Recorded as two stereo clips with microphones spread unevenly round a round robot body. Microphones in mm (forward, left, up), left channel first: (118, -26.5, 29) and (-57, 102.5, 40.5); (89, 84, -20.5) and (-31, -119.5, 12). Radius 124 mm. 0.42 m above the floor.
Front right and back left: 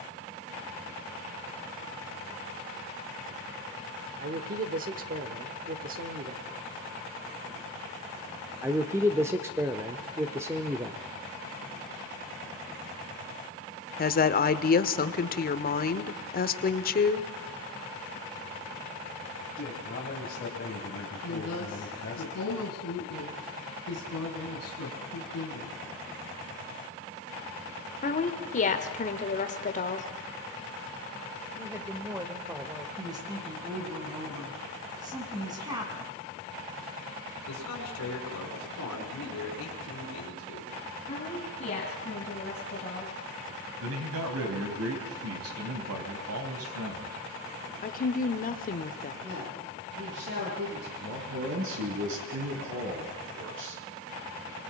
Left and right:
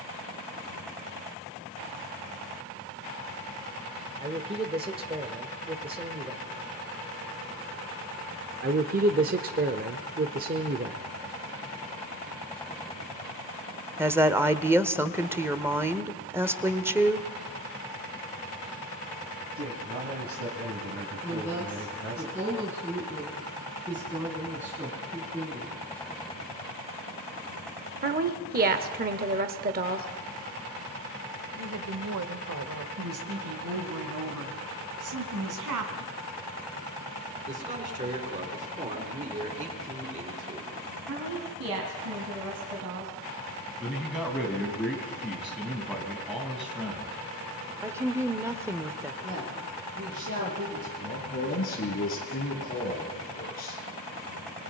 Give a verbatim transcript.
I repeated this experiment with the same event. I repeated this experiment with the same event. Has that idea sunk into your mind? Asked Ling Chu. Aren't we? He asked, turning to the rest of the dolls. I have been more than a while. He was thinking over and over. Something has happened. The Scottish Terrier Club was formed in the year eighteen eighty-two. Aren't we? He asked, turning to the rest of the dolls. Then he got ready a great feast and invited all his friends. I can do nothing with that. Well, we shall give it to you. Montmorency was in the call, of course.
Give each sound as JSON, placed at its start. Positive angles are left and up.
{"t": 4.2, "sound": "a man speaking", "azimuth_deg": 170, "distance_m": 1.3}
{"t": 8.6, "sound": "a man speaking", "azimuth_deg": -145, "distance_m": 1.0}
{"t": 14.0, "sound": "a woman speaking", "azimuth_deg": -35, "distance_m": 1.2}
{"t": 19.6, "sound": "a man speaking", "azimuth_deg": -90, "distance_m": 3.0}
{"t": 21.2, "sound": "a woman speaking", "azimuth_deg": -45, "distance_m": 4.0}
{"t": 28.0, "sound": "a woman speaking", "azimuth_deg": -75, "distance_m": 1.2}
{"t": 31.6, "sound": "a woman speaking", "azimuth_deg": -135, "distance_m": 1.4}
{"t": 33.0, "sound": "a woman speaking", "azimuth_deg": -140, "distance_m": 3.5}
{"t": 37.5, "sound": "a man speaking", "azimuth_deg": -60, "distance_m": 5.0}
{"t": 41.1, "sound": "a woman speaking", "azimuth_deg": -100, "distance_m": 4.0}
{"t": 43.8, "sound": "a man speaking", "azimuth_deg": 150, "distance_m": 3.5}
{"t": 47.8, "sound": "a woman speaking", "azimuth_deg": -40, "distance_m": 1.1}
{"t": 49.2, "sound": "a woman speaking", "azimuth_deg": -165, "distance_m": 8.5}
{"t": 51.0, "sound": "a man speaking", "azimuth_deg": 115, "distance_m": 5.0}